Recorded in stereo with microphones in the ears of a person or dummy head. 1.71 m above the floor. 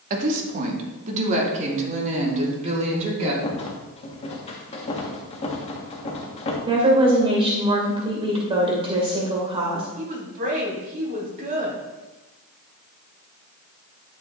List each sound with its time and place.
0.1 s a woman speaking: 45° right (ahead or behind), 1.7 m; by 3.3 s 35° right (ahead or behind), 4 m
3.4 s a rattle: 25° left (ahead or behind), 1.6 m
6.7 s a woman speaking: 30° right (ahead or behind), 2.5 m
10.0 s a woman speaking: 40° right (ahead or behind), 4.5 m